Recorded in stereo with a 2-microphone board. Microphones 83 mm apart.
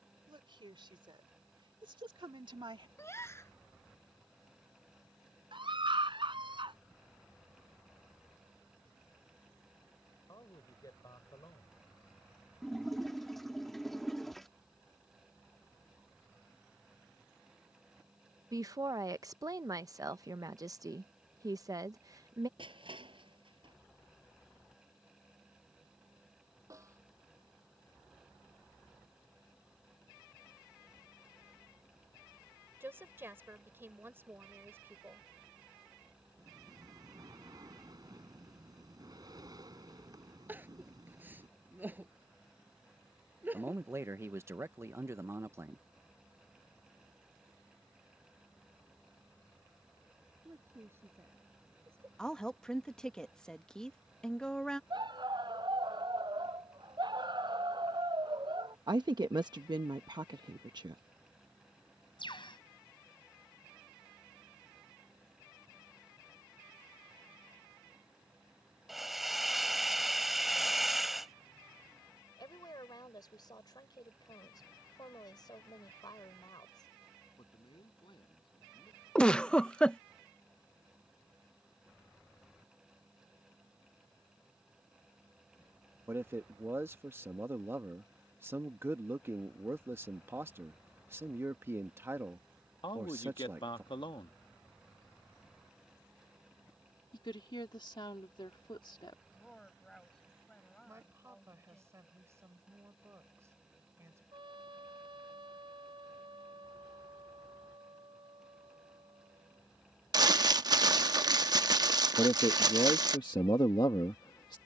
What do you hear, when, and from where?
0.3 s a woman speaking: 75° right (ahead or behind); by 2.9 s 80° right
3.0 s a gasp: 35° left (ahead or behind)
5.5 s a scream: 80° right
10.3 s a man speaking: 50° left (ahead or behind)
12.6 s a splash: centre (ahead or behind)
18.5 s a woman speaking: 45° right (ahead or behind)
22.6 s crushing: 85° right
26.7 s a snare drum: 40° right (ahead or behind)
32.8 s a woman speaking: 25° right (ahead or behind)
36.4 s breathing: 50° right (ahead or behind)
40.5 s crying: 20° right (ahead or behind)
43.5 s a man speaking: 30° right (ahead or behind)
50.5 s a woman speaking: 30° right (ahead or behind)
52.2 s a woman speaking: 10° left (ahead or behind)
54.9 s a dog barking: 60° right (ahead or behind)
58.9 s a woman speaking: 60° right (ahead or behind)
62.2 s a bird: 70° left (ahead or behind)
68.9 s a hiss: 5° right (ahead or behind)
72.4 s a woman speaking: 55° left (ahead or behind)
77.4 s a man speaking: 80° left
79.2 s a giggle: 10° left (ahead or behind)
86.1 s a man speaking: 30° right (ahead or behind)
92.8 s a man speaking: 75° left (ahead or behind)
97.1 s a woman speaking: 70° left (ahead or behind)
99.3 s a woman speaking: 10° left (ahead or behind)
100.8 s a woman speaking: 35° right (ahead or behind)
104.3 s a trumpet: 75° right (ahead or behind)
110.1 s crumpling: 55° right (ahead or behind)
112.2 s a man speaking: 65° left (ahead or behind)